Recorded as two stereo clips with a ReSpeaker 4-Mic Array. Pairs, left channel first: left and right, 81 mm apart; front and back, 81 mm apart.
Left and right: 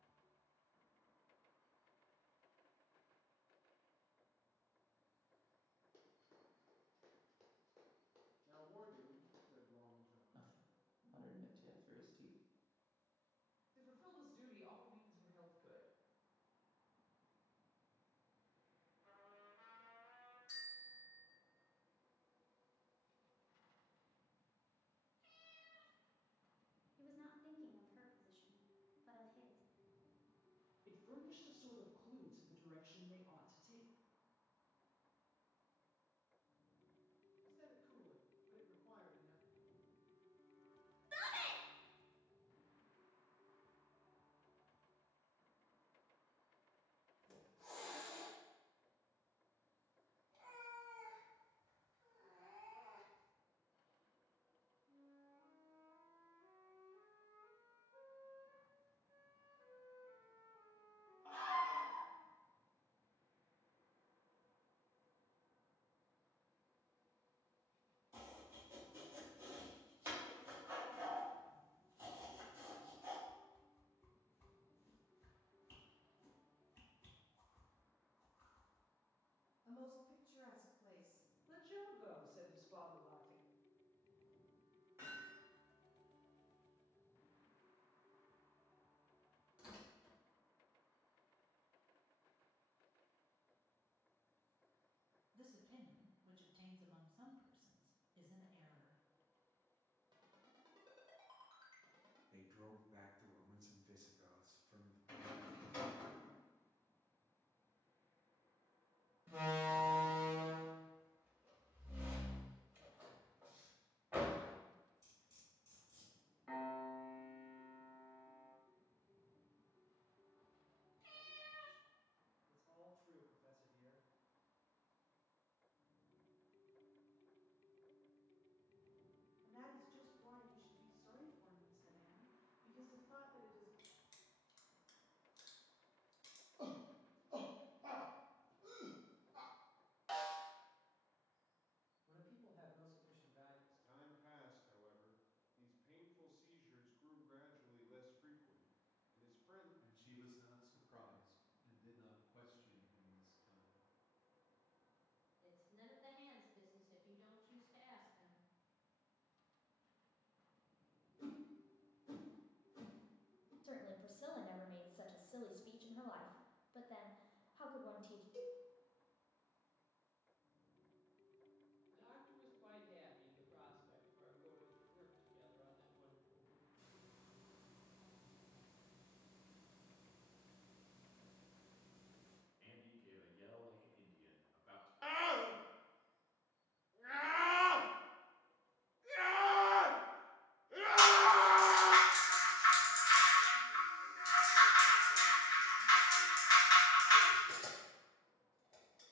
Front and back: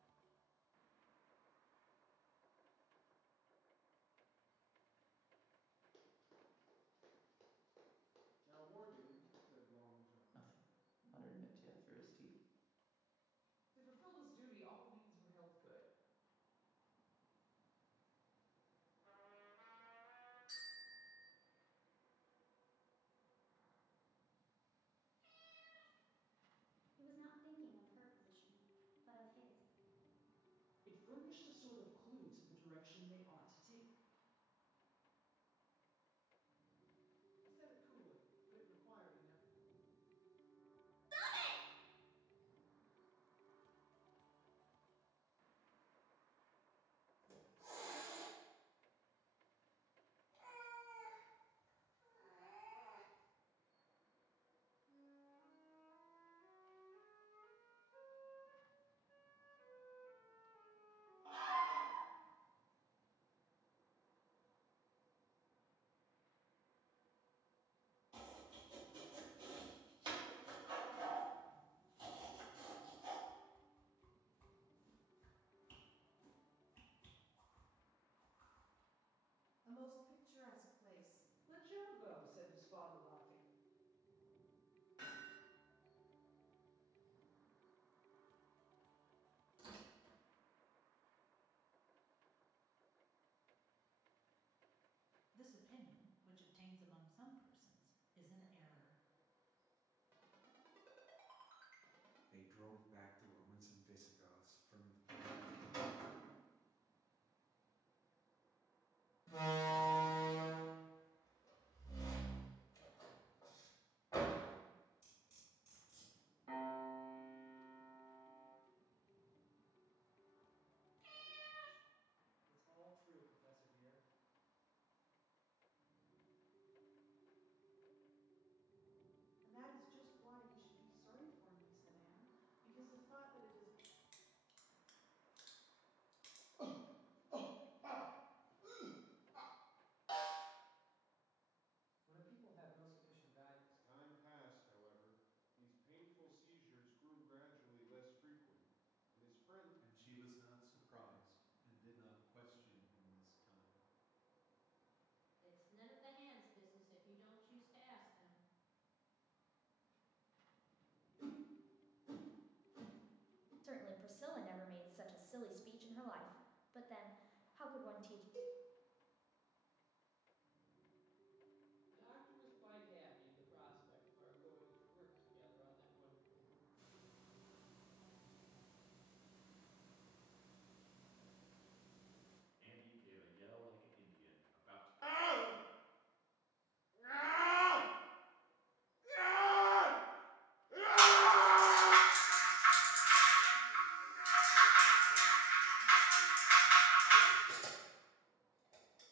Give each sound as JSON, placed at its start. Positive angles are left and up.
{"t": 5.9, "sound": "running footsteps", "azimuth_deg": 105, "distance_m": 1.6}
{"t": 8.4, "sound": "a man speaking", "azimuth_deg": -155, "distance_m": 0.7}
{"t": 10.3, "sound": "a woman speaking", "azimuth_deg": -75, "distance_m": 0.6}
{"t": 13.8, "sound": "a woman speaking", "azimuth_deg": 170, "distance_m": 1.9}
{"t": 19.0, "sound": "a trumpet", "azimuth_deg": -170, "distance_m": 1.3}
{"t": 20.5, "sound": "a bell", "azimuth_deg": 145, "distance_m": 1.1}
{"t": 25.2, "sound": "a cat meowing", "azimuth_deg": 170, "distance_m": 1.9}
{"t": 27.0, "sound": "a woman speaking", "azimuth_deg": -175, "distance_m": 0.8}
{"t": 30.9, "sound": "a woman speaking", "azimuth_deg": 145, "distance_m": 1.3}
{"t": 37.5, "sound": "a man speaking", "azimuth_deg": 175, "distance_m": 1.4}
{"t": 41.1, "sound": "a shout", "azimuth_deg": -160, "distance_m": 0.6}
{"t": 47.2, "sound": "a hiss", "azimuth_deg": 170, "distance_m": 0.7}
{"t": 50.3, "sound": "a cat meowing", "azimuth_deg": -125, "distance_m": 1.8}
{"t": 54.9, "sound": "a flute", "azimuth_deg": -80, "distance_m": 0.7}
{"t": 61.2, "sound": "a scream", "azimuth_deg": 160, "distance_m": 0.8}
{"t": 68.1, "sound": "chopping", "azimuth_deg": -155, "distance_m": 0.9}
{"t": 73.3, "sound": "a whoosh", "azimuth_deg": 50, "distance_m": 0.8}
{"t": 79.6, "sound": "a woman speaking", "azimuth_deg": 125, "distance_m": 1.8}
{"t": 81.5, "sound": "a woman speaking", "azimuth_deg": -175, "distance_m": 1.5}
{"t": 85.0, "sound": "hammering", "azimuth_deg": -150, "distance_m": 1.7}
{"t": 89.6, "sound": "tearing paper", "azimuth_deg": -165, "distance_m": 1.2}
{"t": 95.3, "sound": "a woman speaking", "azimuth_deg": -100, "distance_m": 1.0}
{"t": 100.1, "sound": "a ringtone", "azimuth_deg": -115, "distance_m": 0.9}
{"t": 102.3, "sound": "a man speaking", "azimuth_deg": -130, "distance_m": 0.9}
{"t": 105.1, "sound": "a rattle", "azimuth_deg": 155, "distance_m": 2.0}
{"t": 109.3, "sound": "a door slam", "azimuth_deg": -30, "distance_m": 0.6}
{"t": 115.0, "sound": "cutlery clinking", "azimuth_deg": -120, "distance_m": 1.5}
{"t": 116.5, "sound": "a piano", "azimuth_deg": 180, "distance_m": 0.9}
{"t": 121.0, "sound": "a cat meowing", "azimuth_deg": 125, "distance_m": 1.8}
{"t": 122.5, "sound": "a man speaking", "azimuth_deg": 170, "distance_m": 1.1}
{"t": 129.4, "sound": "a woman speaking", "azimuth_deg": 145, "distance_m": 1.2}
{"t": 133.8, "sound": "crushing", "azimuth_deg": 100, "distance_m": 0.6}
{"t": 136.6, "sound": "a shout", "azimuth_deg": -115, "distance_m": 0.5}
{"t": 140.1, "sound": "a snare drum", "azimuth_deg": 0, "distance_m": 0.6}
{"t": 142.1, "sound": "a man speaking", "azimuth_deg": -140, "distance_m": 1.4}
{"t": 143.7, "sound": "a man speaking", "azimuth_deg": 180, "distance_m": 1.0}
{"t": 149.8, "sound": "a man speaking", "azimuth_deg": 120, "distance_m": 1.0}
{"t": 155.4, "sound": "a woman speaking", "azimuth_deg": -145, "distance_m": 1.3}
{"t": 161.2, "sound": "a whoosh", "azimuth_deg": 135, "distance_m": 0.8}
{"t": 163.6, "sound": "a woman speaking", "azimuth_deg": 90, "distance_m": 0.5}
{"t": 168.3, "sound": "a cowbell", "azimuth_deg": 5, "distance_m": 1.2}
{"t": 171.9, "sound": "a woman speaking", "azimuth_deg": -165, "distance_m": 1.0}
{"t": 176.7, "sound": "a hiss", "azimuth_deg": 160, "distance_m": 1.5}
{"t": 182.6, "sound": "a man speaking", "azimuth_deg": 165, "distance_m": 1.1}
{"t": 185.0, "sound": "a scream", "azimuth_deg": 0, "distance_m": 0.5}
{"t": 191.0, "sound": "a rattle", "azimuth_deg": 115, "distance_m": 0.9}
{"t": 197.5, "sound": "a camera shutter", "azimuth_deg": 165, "distance_m": 1.7}